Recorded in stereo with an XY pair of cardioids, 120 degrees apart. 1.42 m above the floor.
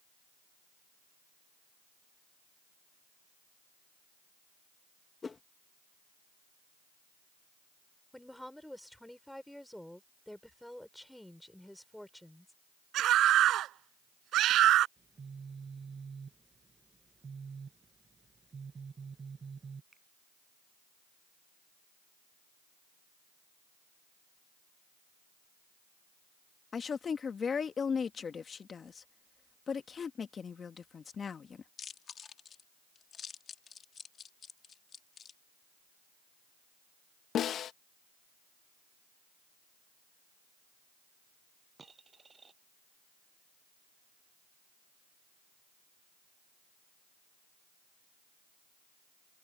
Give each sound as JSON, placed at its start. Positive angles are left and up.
{"t": 5.2, "sound": "a whoosh", "azimuth_deg": 25}
{"t": 8.1, "sound": "a woman speaking", "azimuth_deg": 5}
{"t": 12.9, "sound": "a scream", "azimuth_deg": -65}
{"t": 15.0, "sound": "a phone buzzing", "azimuth_deg": -30}
{"t": 19.9, "sound": "a finger snap", "azimuth_deg": -20}
{"t": 26.7, "sound": "a woman speaking", "azimuth_deg": 35}
{"t": 31.8, "sound": "chewing", "azimuth_deg": 45}
{"t": 37.4, "sound": "a snare drum", "azimuth_deg": 55}
{"t": 41.8, "sound": "a dropped coin", "azimuth_deg": -25}